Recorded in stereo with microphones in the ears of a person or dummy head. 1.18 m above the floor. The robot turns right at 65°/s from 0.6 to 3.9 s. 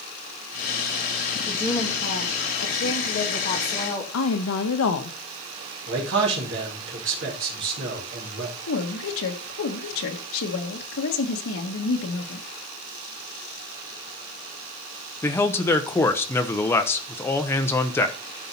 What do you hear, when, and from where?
1.5 s a woman speaking: 5° left, 1.8 m; by 4.0 s 165° left, 1.8 m
4.1 s a woman speaking: 80° left, 0.8 m
5.9 s a man speaking: 65° right (ahead or behind), 2.5 m
8.7 s a woman speaking: 70° left (ahead or behind), 1.4 m
15.2 s a man speaking: 15° left (ahead or behind), 0.8 m